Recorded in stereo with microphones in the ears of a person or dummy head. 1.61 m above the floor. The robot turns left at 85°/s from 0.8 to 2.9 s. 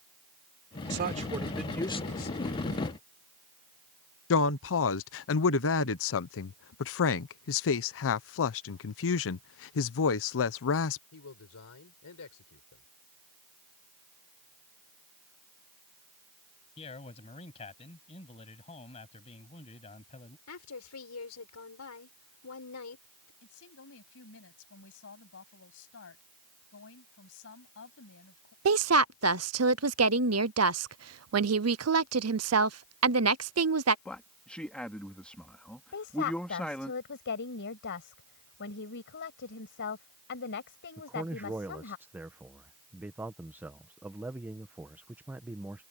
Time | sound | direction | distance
0.9 | a man speaking | 115° right | ?
4.3 | a woman speaking | 65° left (ahead or behind) | ?
11.1 | a man speaking | 85° left | ?
16.8 | a man speaking | 35° left (ahead or behind) | ?
20.5 | a woman speaking | 85° left | ?
23.4 | a woman speaking | 75° left (ahead or behind) | ?
28.6 | a woman speaking | 75° right (ahead or behind) | ?
34.0 | a man speaking | centre (ahead or behind) | ?
35.9 | a woman speaking | 60° left (ahead or behind) | ?
41.0 | a man speaking | 10° right (ahead or behind) | ?